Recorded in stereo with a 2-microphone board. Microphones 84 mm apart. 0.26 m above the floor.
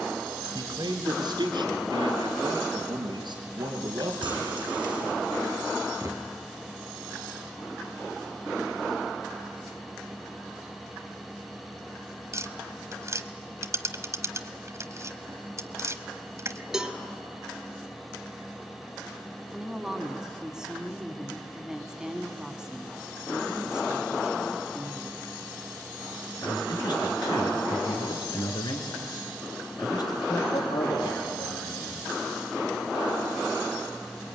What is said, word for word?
He claimed that the station would give the homeless one of the welcome drinks. Coming along with from Sony Leaving presents Daniel Dobson, American State It's interesting, too, that he worked in other races. He used to play for Arlington.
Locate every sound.
0.6 s a man speaking: 55° right (ahead or behind), 2.5 m; by 4.1 s 60° right (ahead or behind), 5 m
4.2 s frying: 80° right, 7 m
6.0 s a thud: 40° right (ahead or behind), 2.5 m
12.3 s tapping: 40° right (ahead or behind), 1.0 m
16.7 s a cowbell: 5° right (ahead or behind), 1.4 m
19.5 s a woman speaking: 10° right (ahead or behind), 2 m
26.4 s a man speaking: 60° left (ahead or behind), 4.5 m
30.5 s a man speaking: 65° left (ahead or behind), 6 m